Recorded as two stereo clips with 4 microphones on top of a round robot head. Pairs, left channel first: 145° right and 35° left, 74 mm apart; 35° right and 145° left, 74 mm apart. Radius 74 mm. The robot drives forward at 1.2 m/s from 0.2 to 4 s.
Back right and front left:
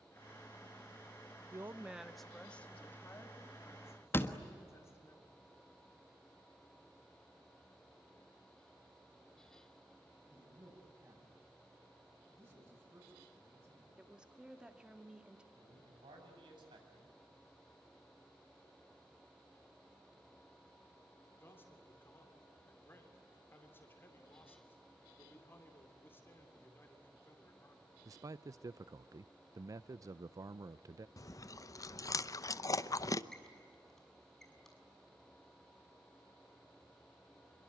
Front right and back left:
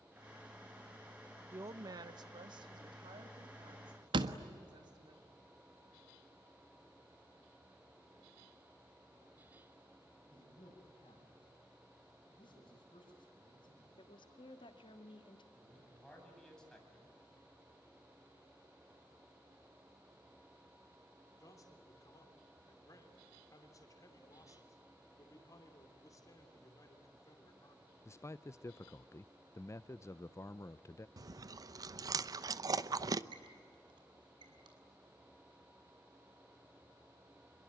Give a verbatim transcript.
The old man expressed his entire ignorance of the New Testament. It was clear that Germany intended hardly expected. Gospel would come up and break, having such heavy losses, would be unable to withstand the united Confederate army. Despite this difficulty, the methods of the farmer of today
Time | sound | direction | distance
1.5 | a woman speaking | 85° left | 1.0 m
4.1 | a door slam | 155° left | 1.4 m
10.3 | a man speaking | 15° right | 7.5 m
14.0 | a woman speaking | 45° right | 1.9 m
15.6 | a man speaking | 45° left | 8 m
21.4 | a man speaking | 85° right | 3 m
28.1 | a man speaking | 5° left | 0.5 m
31.2 | chewing | 175° left | 0.8 m
33.3 | a squeak | 130° left | 6 m